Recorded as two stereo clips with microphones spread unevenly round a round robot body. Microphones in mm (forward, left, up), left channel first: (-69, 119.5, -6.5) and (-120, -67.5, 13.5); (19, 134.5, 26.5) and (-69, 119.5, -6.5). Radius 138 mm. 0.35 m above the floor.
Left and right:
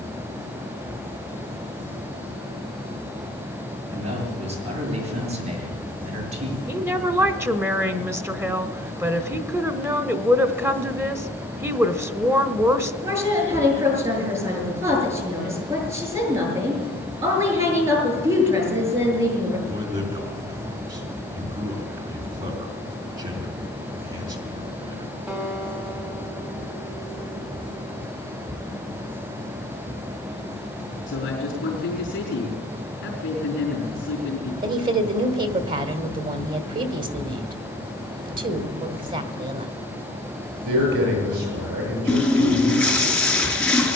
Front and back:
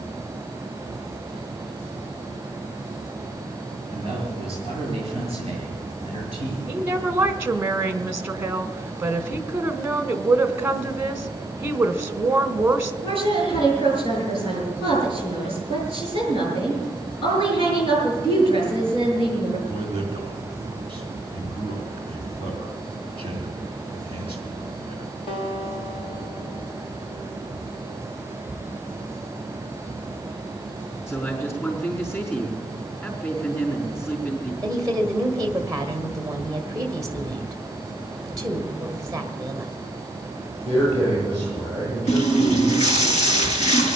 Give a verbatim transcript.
Metal was utterly fascinated with liturgy. He never liked your marrying Mister Hale, but if he could have known it would have come to this, he would have sworn worse. Marcia had encroached on her side of the closet, she noticed, but she said nothing, only hanging up a few dresses and leaving the room. We lived on the floors and grew up clever, gentle, handsome. So I have just one thing to say to you. Have faith in him and sleep in peace. That he fitted the new paper pattern with the one he had previously made. The two were exactly alike. They're getting the square.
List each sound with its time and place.
3.9 s a man speaking: 55° right, 6.5 m; by 6.6 s 60° right, 5 m
6.7 s a woman speaking: straight behind, 1.1 m
13.0 s a woman speaking: 30° right, 6 m
19.7 s a man speaking: 45° right, 3.5 m
25.3 s a guitar: 25° right, 1.6 m
31.1 s a man speaking: 75° left, 4.5 m
34.6 s a woman speaking: 105° right, 1.6 m
40.6 s a man speaking: 85° right, 8 m
42.1 s a running tap: 5° right, 2 m